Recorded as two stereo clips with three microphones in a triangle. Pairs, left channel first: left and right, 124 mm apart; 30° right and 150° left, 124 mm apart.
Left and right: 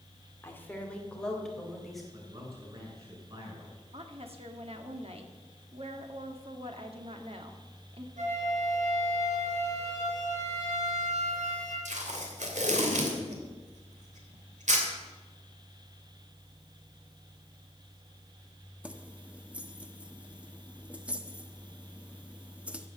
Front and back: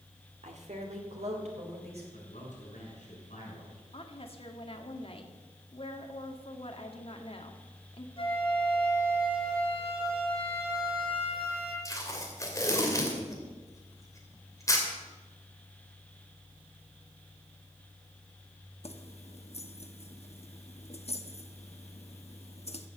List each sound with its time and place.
0.4 s a woman speaking: 160° left, 2.0 m; by 2.0 s straight behind, 4 m
2.1 s a man speaking: 45° right, 7 m
3.9 s a woman speaking: 60° right, 1.6 m
8.2 s a flute: 75° right, 4 m
11.8 s tape being pulled: 95° right, 2.5 m
18.8 s keys jangling: 10° right, 0.8 m